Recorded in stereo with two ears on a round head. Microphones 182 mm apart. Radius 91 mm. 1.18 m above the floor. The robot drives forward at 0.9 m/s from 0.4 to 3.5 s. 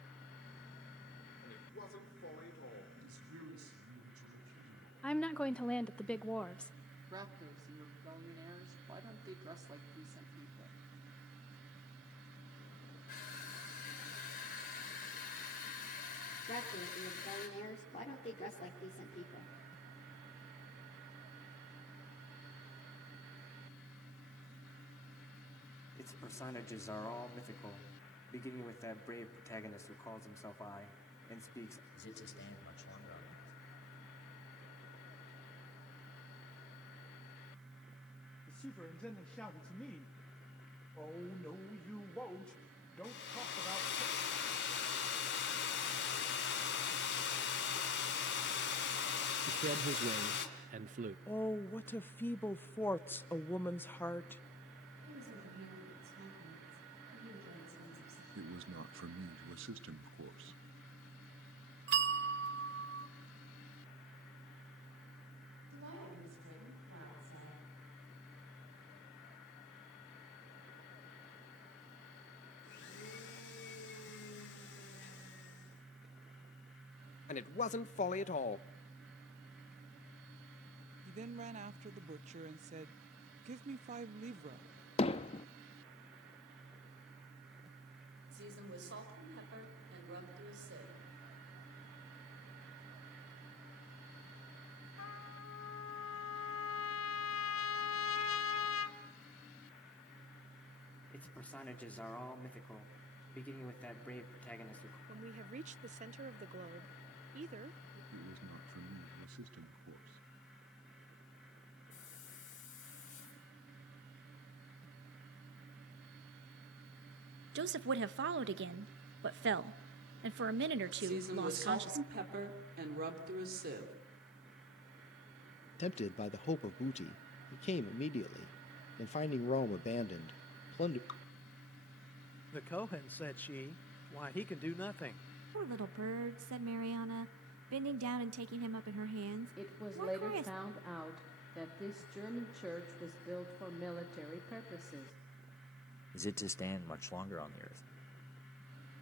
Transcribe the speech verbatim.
I'm not going to land at the big wharves. Raptors and your billionaires, why don't they dress like decent people? Raptors and your billionaires, why don't they dress like decent people? Its personages are all mythical, beginning with that brave protagonist who calls himself I and speaks. Is it to stand much longer? Superintendent shouted to me, "Oh, no, you won't. Don't talk about sex." He spread his wings and flew. Oh, what a feeble fort's a woman's heart. It was not for me to assist him, of course. And it wasn't folly at all. He then ran after the butcher and said, "Give me five livres." Season with salt and pepper and rub to a sieve. Its personages are all mythical, beginning with that brave protagonist. When we have reached the center of the globe, either it was not for me to assist him, of course. Joseph would have followed again, but fell, and for a minute or two Seasoned lost consciousness. Salt and pepper and rubbed through a sieve. Tempted by the hope of booty, he came immediately, and finding Rome abandoned, plundered. The Kohen, said she, "Why, he can do nothing." "Poor little bird," said Mariana, bending down and taking him up in her hands. It was what later Christ? found out that this German church was built for military purposes. Is it to stand much longer on the earth?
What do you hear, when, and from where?
1.4 s a man speaking: 45° left (ahead or behind), 5.5 m; by 2.8 s 55° left (ahead or behind), 4.5 m
2.9 s a man speaking: 85° right, 9.5 m; by 4.9 s 80° right, 9.5 m
5.0 s a woman speaking: 5° left (ahead or behind), 0.7 m
7.1 s a woman speaking: 20° right (ahead or behind), 3 m
13.1 s crushing: 40° left (ahead or behind), 6 m
16.5 s a woman speaking: 35° left (ahead or behind), 3.5 m
25.9 s a man speaking: 15° left (ahead or behind), 3 m
31.9 s a man speaking: 60° left (ahead or behind), 5.5 m
38.5 s a woman speaking: 5° left (ahead or behind), 1.9 m
43.0 s a hair dryer: 55° left (ahead or behind), 3 m
49.5 s a man speaking: 40° right (ahead or behind), 0.5 m
51.3 s a woman speaking: 10° left (ahead or behind), 0.8 m
55.1 s a woman speaking: 50° right (ahead or behind), 8.5 m
58.4 s a man speaking: 65° right (ahead or behind), 1.3 m
61.9 s a bell: 55° right (ahead or behind), 1.0 m
65.7 s a woman speaking: 70° right (ahead or behind), 6 m
72.6 s a blender: 60° left (ahead or behind), 3.5 m
77.3 s a man speaking: 35° left (ahead or behind), 0.7 m
81.0 s a woman speaking: 35° right (ahead or behind), 0.6 m
85.0 s hammering: 30° left (ahead or behind), 0.6 m
88.3 s a woman speaking: 60° right (ahead or behind), 6 m
95.0 s a trumpet: 70° left (ahead or behind), 2 m
101.1 s a man speaking: 5° left (ahead or behind), 3 m
105.1 s a woman speaking: 35° right (ahead or behind), 0.7 m
108.1 s a man speaking: 80° right, 1.5 m
111.9 s a hiss: 40° left (ahead or behind), 6 m
117.5 s a woman speaking: 60° right (ahead or behind), 0.9 m
121.0 s a woman speaking: 50° right (ahead or behind), 4 m
125.8 s a man speaking: 35° left (ahead or behind), 0.6 m
131.1 s dripping: 60° left (ahead or behind), 1.0 m
132.5 s a man speaking: 10° left (ahead or behind), 0.5 m
135.5 s a woman speaking: 80° right, 0.8 m
139.6 s a woman speaking: centre (ahead or behind), 2 m
146.1 s a man speaking: 15° left (ahead or behind), 0.6 m